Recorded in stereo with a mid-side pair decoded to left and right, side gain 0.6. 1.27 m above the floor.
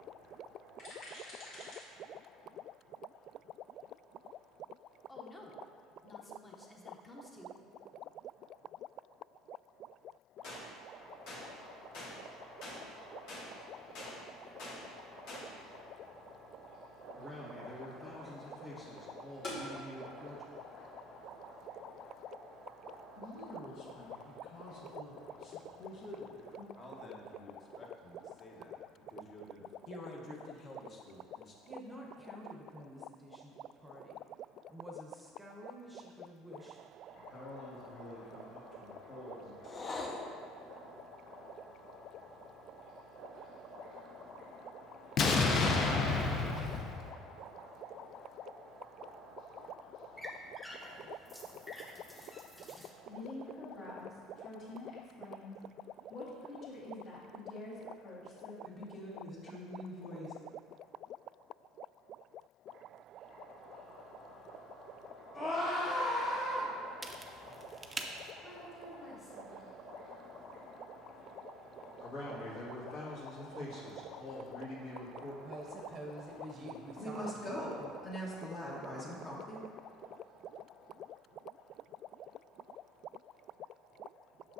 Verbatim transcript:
Oh no, not so much as that comes to. Around me there were thousands of faces, all seeing me like portrait. Mother spent because of the supposed... How then can you expect him to say that? Because you have... Here I drifted helplessly. He had not counted upon this addition to the party, and was as scowling as she could have wished. Caroline's really come up to the pole. Knitting her brows, Georgina exclaimed, "What creature is that who dares approach so..." I began with trembling voice. Around me there were thousands of faces, all greeting me with court. Well, suppose it was you who saw. We must go, announced the lad, rising promptly.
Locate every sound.
0.8 s a rattle: 60° left, 1.9 m
5.1 s a woman speaking: 20° left, 1.0 m
10.4 s a gunshot: 70° left, 1.5 m
17.1 s a man speaking: 15° left, 2 m
19.4 s tapping: 55° left, 2.0 m
23.1 s a man speaking: 65° left, 1.0 m
26.8 s a man speaking: 35° left, 1.2 m
29.9 s a man speaking: 40° left, 1.1 m
31.6 s a woman speaking: 10° right, 0.8 m
37.1 s a man speaking: 40° left, 1.5 m
39.6 s a whoosh: 30° left, 0.6 m
45.2 s an explosion: 40° left, 0.6 m
50.2 s a squeak: 5° left, 0.8 m
53.1 s a woman speaking: 50° left, 2.0 m
58.6 s a woman speaking: 40° left, 2.0 m
65.3 s a scream: 35° left, 1.5 m
67.0 s a crack: 15° right, 0.5 m
68.4 s a woman speaking: 25° left, 1.7 m
72.0 s a man speaking: 60° left, 1.7 m
75.4 s a woman speaking: 35° right, 0.7 m
77.0 s a woman speaking: 35° left, 1.2 m